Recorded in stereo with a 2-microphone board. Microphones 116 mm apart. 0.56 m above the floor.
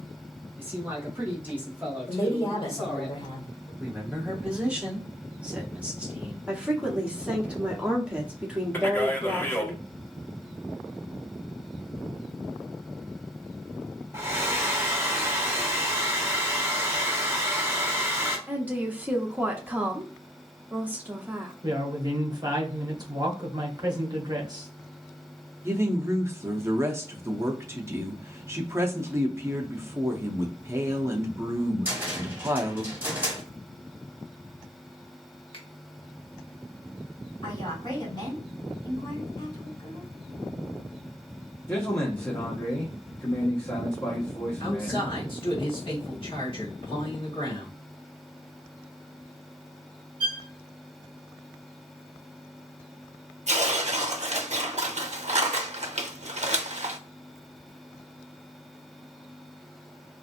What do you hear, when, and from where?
0.6 s a man speaking: 15° right (ahead or behind), 1.4 m; by 3.1 s centre (ahead or behind), 1.4 m
2.1 s a woman speaking: 45° left (ahead or behind), 1.5 m
3.8 s a man speaking: 10° right (ahead or behind), 1.0 m
6.5 s a woman speaking: 10° right (ahead or behind), 1.0 m
8.7 s a man speaking: 20° left (ahead or behind), 0.9 m
14.1 s a hair dryer: 20° right (ahead or behind), 1.0 m
18.5 s a woman speaking: 15° right (ahead or behind), 0.8 m
21.6 s a woman speaking: 35° right (ahead or behind), 0.9 m
25.6 s a woman speaking: 20° right (ahead or behind), 0.7 m
31.9 s a cupboard door: 15° right (ahead or behind), 1.5 m
35.5 s a finger snap: 50° left (ahead or behind), 0.9 m
37.4 s a woman speaking: 40° left (ahead or behind), 1.9 m
41.7 s a man speaking: 20° left (ahead or behind), 0.9 m
44.6 s a man speaking: 45° left (ahead or behind), 1.7 m
50.2 s a violin: 50° right (ahead or behind), 0.7 m
53.5 s tearing paper: 75° right (ahead or behind), 0.6 m